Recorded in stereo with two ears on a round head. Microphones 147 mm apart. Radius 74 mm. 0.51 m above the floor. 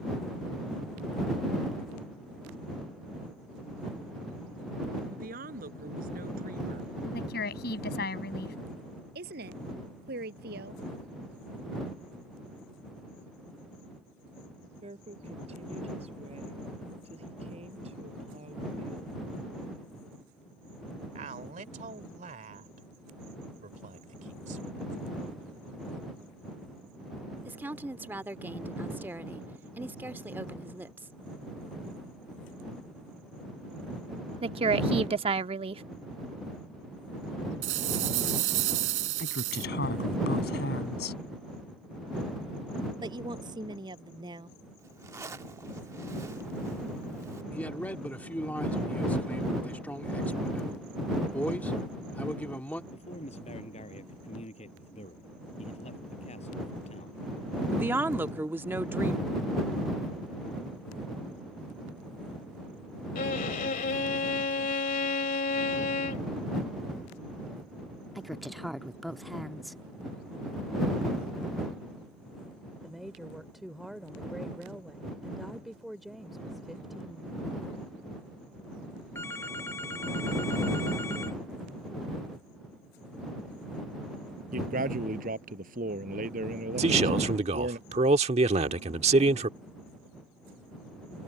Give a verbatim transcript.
The onlooker was no dreamer. The curate heaved a sigh of relief. Isn't it? Queried Theo. Ferko continued his way till he came to a plowed field. A little lad, replied the king's servant. His countenance rather gained in austerity, and he scarcely opened his lips. The curate heaved a sigh of relief. I gripped it hard with both hands. But you won't see many of them now. He had read but a few lines when he exclaimed with a strong expression, "Boys, I will give a month." Before Miss Berengaria could communicate with Burr, he had left the castle for town. The onlooker was no dreamer. I gripped it hard with both hands. The Major worked too hard on the Great Railway and died before James was fifteen. He gradually dropped to the floor and lay there in a... Seashells from the Gulf, pearls from the Atlantic, and obsidian from...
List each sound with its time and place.
5.1 s a woman speaking: 55° right (ahead or behind)
7.1 s a woman speaking: 65° left (ahead or behind)
9.2 s a woman speaking: 60° right (ahead or behind)
14.8 s a woman speaking: 35° right (ahead or behind)
21.1 s a man speaking: 45° right (ahead or behind)
27.4 s a woman speaking: 10° right (ahead or behind)
34.4 s a woman speaking: 30° right (ahead or behind)
37.6 s a rattle: 80° right
39.2 s a woman speaking: 65° left (ahead or behind)
43.0 s a woman speaking: 25° right (ahead or behind)
44.8 s a zipper: 15° right (ahead or behind)
47.5 s a man speaking: 10° left (ahead or behind)
52.9 s a man speaking: 40° left (ahead or behind)
57.7 s a woman speaking: 10° right (ahead or behind)
63.1 s a violin: 50° left (ahead or behind)
68.2 s a woman speaking: centre (ahead or behind)
72.8 s a woman speaking: centre (ahead or behind)
79.2 s a phone ringing: 15° left (ahead or behind)
84.5 s a man speaking: 50° right (ahead or behind)
86.8 s a man speaking: 35° right (ahead or behind)